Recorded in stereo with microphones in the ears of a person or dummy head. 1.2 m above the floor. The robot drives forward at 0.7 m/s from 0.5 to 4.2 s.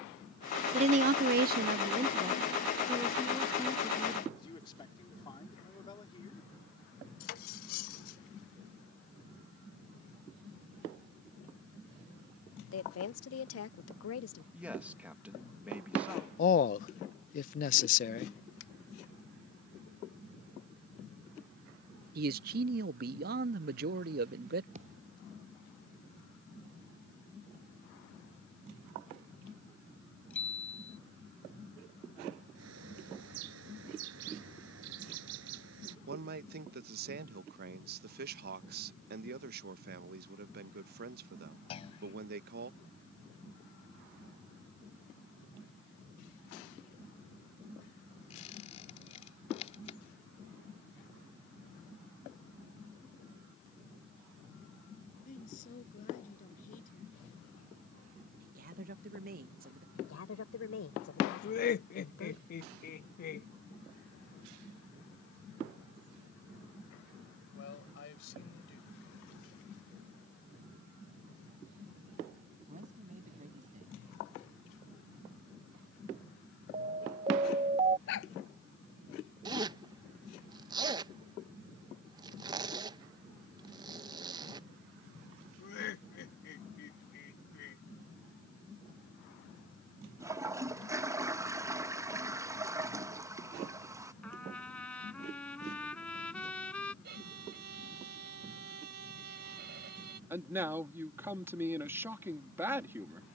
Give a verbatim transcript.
But in the operation of the Internet, there is no sense of freedom. Are you expecting to find Arabella here? They advanced to the attack with the greatest of... Yes, Captain. Maybe so. All, if necessary. He is genial beyond the majority of invent... One might think that the sandhill cranes, the fish hawks, and the other shore families would have been good friends for them. But when they call... I'm so glad you don't hate him. They gathered up the remains of the... Gathered up the remains of the... Well, I have seen the Duke. Rest made the great mistake. And now you come to me in a shocking bad humor.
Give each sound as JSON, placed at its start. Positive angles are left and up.
{"t": 0.7, "sound": "a woman speaking", "side_deg": -35}
{"t": 4.3, "sound": "a man speaking", "side_deg": 30}
{"t": 7.2, "sound": "cutlery clinking", "side_deg": 45}
{"t": 12.7, "sound": "a woman speaking", "side_deg": 85}
{"t": 14.5, "sound": "a man speaking", "side_deg": -10}
{"t": 16.4, "sound": "a man speaking", "side_deg": 50}
{"t": 18.6, "sound": "a finger snap", "side_deg": 70}
{"t": 22.1, "sound": "a man speaking", "side_deg": -55}
{"t": 24.8, "sound": "a thud", "side_deg": -40}
{"t": 30.3, "sound": "a bicycle bell", "side_deg": 10}
{"t": 32.5, "sound": "a bird", "side_deg": -80}
{"t": 36.1, "sound": "a man speaking", "side_deg": -55}
{"t": 41.7, "sound": "a clunk", "side_deg": 35}
{"t": 48.3, "sound": "a squeak", "side_deg": 40}
{"t": 55.2, "sound": "a woman speaking", "side_deg": 50}
{"t": 58.4, "sound": "a woman speaking", "side_deg": -50}
{"t": 60.0, "sound": "a woman speaking", "side_deg": 85}
{"t": 61.4, "sound": "laughter", "side_deg": 45}
{"t": 67.5, "sound": "a man speaking", "side_deg": 75}
{"t": 72.7, "sound": "a man speaking", "side_deg": -45}
{"t": 76.7, "sound": "an alarm", "side_deg": -35}
{"t": 78.1, "sound": "a dog barking", "side_deg": 75}
{"t": 79.5, "sound": "a zipper", "side_deg": -25}
{"t": 85.6, "sound": "laughter", "side_deg": 55}
{"t": 90.2, "sound": "a toilet flushing", "side_deg": -15}
{"t": 94.2, "sound": "a trumpet", "side_deg": 10}
{"t": 97.0, "sound": "a violin", "side_deg": -60}
{"t": 100.3, "sound": "a man speaking", "side_deg": -10}